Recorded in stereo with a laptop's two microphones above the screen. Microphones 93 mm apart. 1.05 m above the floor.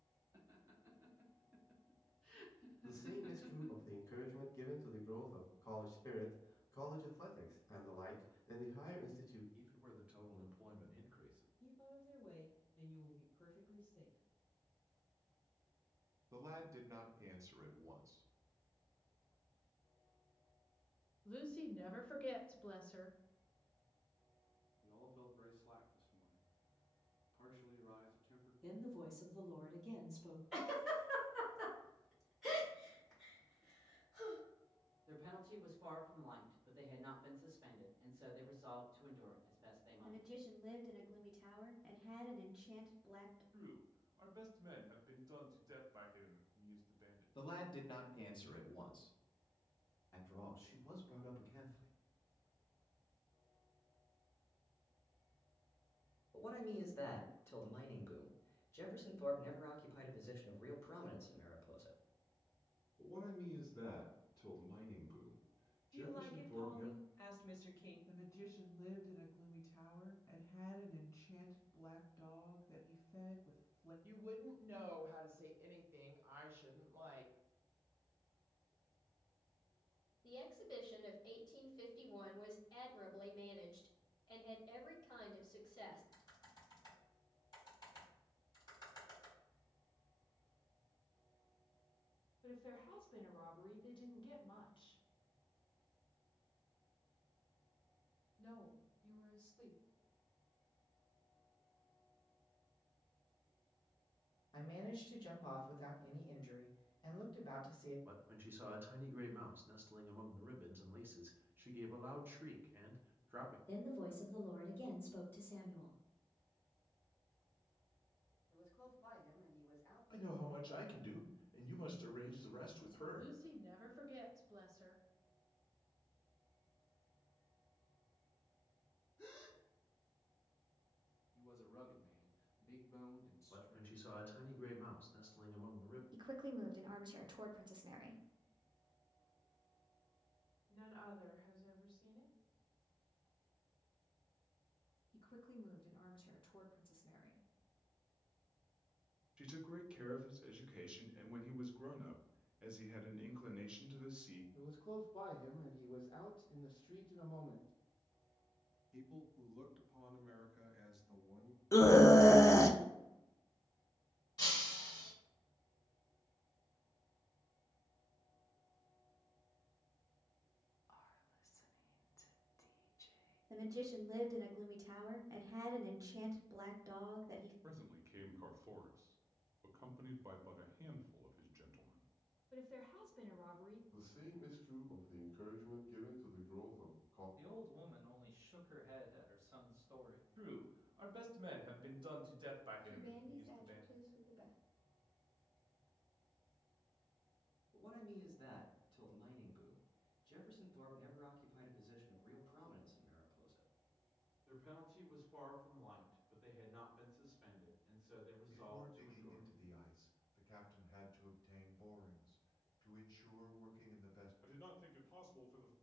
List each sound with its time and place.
0.3 s laughter: 35° right (ahead or behind), 0.9 m; by 3.8 s 30° left (ahead or behind), 1.3 m
2.8 s a man speaking: 40° left (ahead or behind), 1.2 m
9.5 s a man speaking: 15° right (ahead or behind), 0.6 m
11.6 s a woman speaking: 20° left (ahead or behind), 0.5 m
16.3 s a man speaking: 35° right (ahead or behind), 0.5 m
21.2 s a woman speaking: 15° left (ahead or behind), 0.7 m
24.8 s a man speaking: 75° left (ahead or behind), 1.2 m
28.6 s a woman speaking: centre (ahead or behind), 1.3 m
30.5 s a giggle: centre (ahead or behind), 1.1 m
35.1 s a woman speaking: 35° right (ahead or behind), 0.8 m
40.0 s a woman speaking: centre (ahead or behind), 0.5 m
43.5 s a man speaking: 40° right (ahead or behind), 0.9 m
47.4 s a man speaking: 60° left (ahead or behind), 0.8 m
50.1 s a man speaking: 30° left (ahead or behind), 1.0 m
56.3 s a man speaking: 30° left (ahead or behind), 1.0 m
63.0 s a man speaking: 55° left (ahead or behind), 1.6 m
65.9 s a woman speaking: 40° left (ahead or behind), 1.2 m
68.1 s a woman speaking: 40° left (ahead or behind), 1.5 m
74.0 s a woman speaking: 25° right (ahead or behind), 0.7 m
80.2 s a woman speaking: 45° left (ahead or behind), 1.2 m
86.1 s typing on a keyboard: 50° left (ahead or behind), 1.4 m
92.4 s a woman speaking: 65° left (ahead or behind), 1.0 m
98.4 s a woman speaking: 10° left (ahead or behind), 1.1 m
104.5 s a man speaking: 55° left (ahead or behind), 1.1 m
108.0 s a man speaking: 25° right (ahead or behind), 0.6 m
113.7 s a woman speaking: 25° left (ahead or behind), 1.2 m
118.5 s a man speaking: 30° left (ahead or behind), 1.0 m
120.1 s a man speaking: 55° left (ahead or behind), 0.9 m
123.1 s a woman speaking: 40° right (ahead or behind), 1.1 m
129.2 s a gasp: 30° left (ahead or behind), 0.9 m
131.3 s a man speaking: 35° left (ahead or behind), 0.7 m
133.5 s a man speaking: 20° left (ahead or behind), 0.9 m
136.1 s a woman speaking: 55° right (ahead or behind), 0.6 m
140.7 s a woman speaking: 50° left (ahead or behind), 1.4 m
145.1 s a woman speaking: 65° left (ahead or behind), 0.7 m
149.4 s a man speaking: 10° right (ahead or behind), 0.7 m
154.5 s a man speaking: 60° left (ahead or behind), 0.6 m
158.9 s a man speaking: 5° right (ahead or behind), 0.8 m
161.7 s a scream: 35° left (ahead or behind), 0.6 m
164.4 s breaking glass: 45° left (ahead or behind), 1.3 m
170.9 s whispering: 35° left (ahead or behind), 0.5 m
173.5 s a woman speaking: 40° right (ahead or behind), 0.6 m
177.6 s a man speaking: 35° right (ahead or behind), 0.7 m
182.5 s a woman speaking: 5° left (ahead or behind), 0.7 m
183.9 s a man speaking: 25° left (ahead or behind), 1.1 m
187.4 s a man speaking: 30° right (ahead or behind), 0.9 m
190.4 s a man speaking: 60° right (ahead or behind), 0.7 m
192.8 s a woman speaking: 50° right (ahead or behind), 0.6 m
197.7 s a man speaking: 65° left (ahead or behind), 1.4 m
204.5 s a woman speaking: centre (ahead or behind), 1.0 m
208.5 s a man speaking: 45° left (ahead or behind), 1.5 m
214.4 s a man speaking: 30° left (ahead or behind), 1.1 m